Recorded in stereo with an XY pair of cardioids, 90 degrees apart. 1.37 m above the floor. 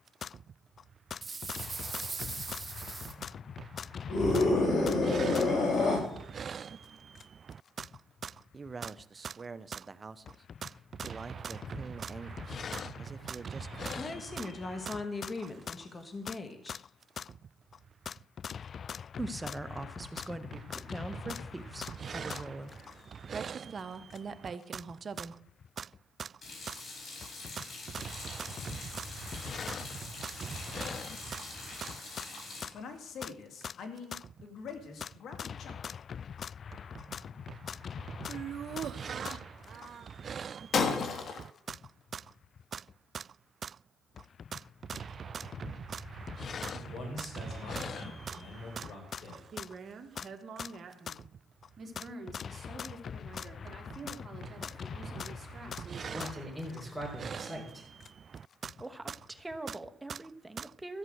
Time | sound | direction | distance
1.2 | a rattle | 30° right | 1.6 m
4.1 | a scream | 60° left | 6 m
8.5 | a man speaking | 35° right | 0.8 m
13.9 | a woman speaking | 30° left | 1.6 m
19.2 | a woman speaking | 20° right | 1.1 m
23.3 | a woman speaking | 45° right | 1.0 m
26.4 | a running tap | 55° left | 5.5 m
32.7 | a man speaking | 70° left | 2.5 m
38.3 | laughter | 65° right | 0.5 m
40.7 | breaking glass | 60° left | 1.5 m
46.7 | a man speaking | 65° left | 6 m
49.5 | a woman speaking | 55° right | 1.8 m
51.8 | a woman speaking | 40° right | 3 m
56.1 | a man speaking | 5° left | 4 m
58.8 | a woman speaking | 15° right | 1.2 m